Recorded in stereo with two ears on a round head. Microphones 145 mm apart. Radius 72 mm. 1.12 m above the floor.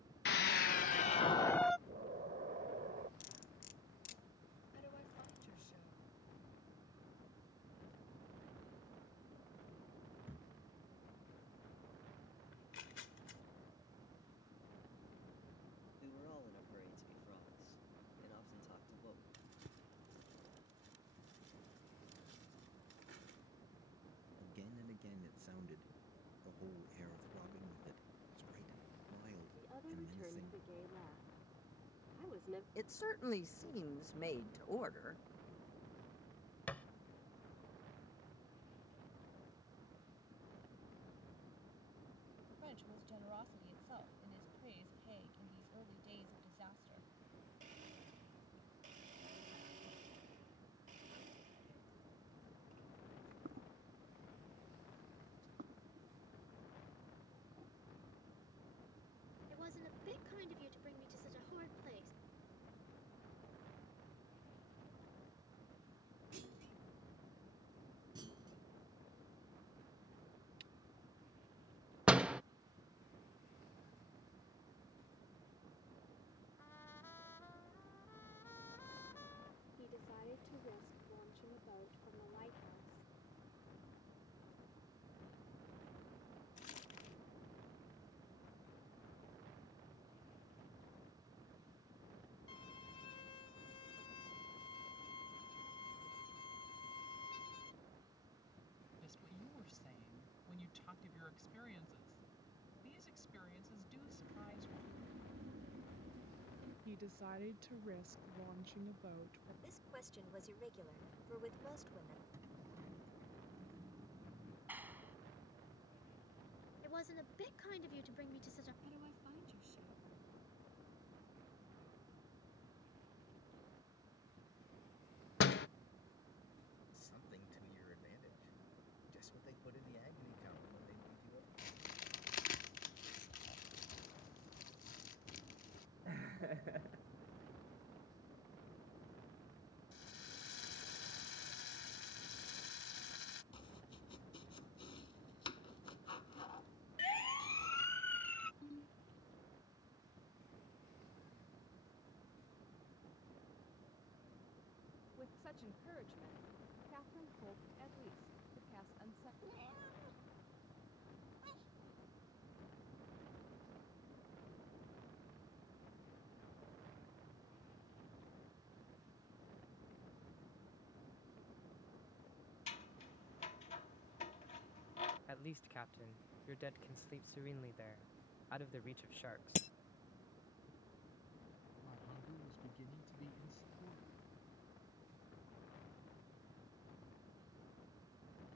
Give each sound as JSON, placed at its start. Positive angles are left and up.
{"t": 0.2, "sound": "a scream", "side_deg": 70}
{"t": 1.9, "sound": "an explosion", "side_deg": -50}
{"t": 3.2, "sound": "cutlery clinking", "side_deg": 60}
{"t": 4.7, "sound": "a woman speaking", "side_deg": 60}
{"t": 10.3, "sound": "a thud", "side_deg": -15}
{"t": 12.5, "sound": "tearing paper", "side_deg": 85}
{"t": 16.0, "sound": "a man speaking", "side_deg": 40}
{"t": 19.3, "sound": "a drawer", "side_deg": -80}
{"t": 24.4, "sound": "a man speaking", "side_deg": -60}
{"t": 29.6, "sound": "a woman speaking", "side_deg": -10}
{"t": 32.8, "sound": "a woman speaking", "side_deg": 15}
{"t": 36.7, "sound": "a thud", "side_deg": 10}
{"t": 42.6, "sound": "a woman speaking", "side_deg": -35}
{"t": 47.6, "sound": "a blender", "side_deg": -50}
{"t": 53.1, "sound": "footsteps", "side_deg": -60}
{"t": 59.5, "sound": "a woman speaking", "side_deg": -55}
{"t": 66.3, "sound": "a clunk", "side_deg": -80}
{"t": 68.2, "sound": "a clunk", "side_deg": -25}
{"t": 70.6, "sound": "a camera shutter", "side_deg": -70}
{"t": 72.1, "sound": "a door slam", "side_deg": -5}
{"t": 76.6, "sound": "a trumpet", "side_deg": 15}
{"t": 79.8, "sound": "a woman speaking", "side_deg": 50}
{"t": 86.6, "sound": "crumpling", "side_deg": 45}
{"t": 92.5, "sound": "a violin", "side_deg": 30}
{"t": 99.0, "sound": "a woman speaking", "side_deg": 0}
{"t": 104.1, "sound": "a sliding door", "side_deg": -75}
{"t": 106.8, "sound": "a woman speaking", "side_deg": -60}
{"t": 109.6, "sound": "a woman speaking", "side_deg": 0}
{"t": 112.3, "sound": "a sliding door", "side_deg": -20}
{"t": 114.7, "sound": "a clap", "side_deg": -10}
{"t": 116.8, "sound": "a woman speaking", "side_deg": 65}
{"t": 118.8, "sound": "a woman speaking", "side_deg": -40}
{"t": 125.4, "sound": "a door slam", "side_deg": 70}
{"t": 126.9, "sound": "a man speaking", "side_deg": 75}
{"t": 131.6, "sound": "a crack", "side_deg": 55}
{"t": 136.1, "sound": "laughter", "side_deg": -60}
{"t": 139.9, "sound": "a drill", "side_deg": 80}
{"t": 143.5, "sound": "chopping", "side_deg": 30}
{"t": 147.0, "sound": "a siren", "side_deg": 35}
{"t": 148.6, "sound": "a ringtone", "side_deg": 20}
{"t": 155.2, "sound": "a woman speaking", "side_deg": -5}
{"t": 159.4, "sound": "a cat meowing", "side_deg": -30}
{"t": 172.7, "sound": "scissors", "side_deg": 45}
{"t": 175.3, "sound": "a man speaking", "side_deg": 10}
{"t": 179.6, "sound": "breaking glass", "side_deg": 50}
{"t": 181.8, "sound": "a man speaking", "side_deg": 40}